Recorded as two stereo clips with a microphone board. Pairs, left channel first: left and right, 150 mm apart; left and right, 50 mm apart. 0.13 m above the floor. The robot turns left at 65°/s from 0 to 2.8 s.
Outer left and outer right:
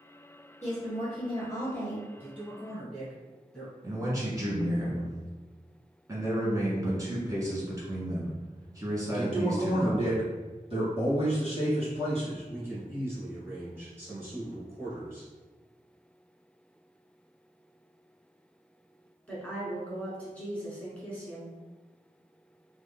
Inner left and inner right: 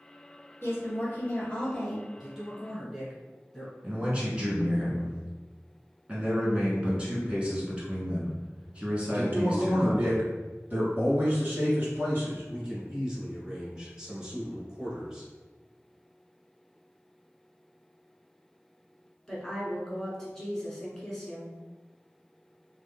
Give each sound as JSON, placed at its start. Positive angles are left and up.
{"t": 0.6, "sound": "a woman speaking", "azimuth_deg": 90, "distance_m": 1.7}
{"t": 2.2, "sound": "a man speaking", "side_deg": -15, "distance_m": 1.6}
{"t": 3.8, "sound": "a man speaking", "side_deg": -25, "distance_m": 1.1}
{"t": 9.1, "sound": "a man speaking", "side_deg": -40, "distance_m": 1.7}
{"t": 12.5, "sound": "a man speaking", "side_deg": -15, "distance_m": 1.5}
{"t": 19.3, "sound": "a woman speaking", "side_deg": 10, "distance_m": 1.2}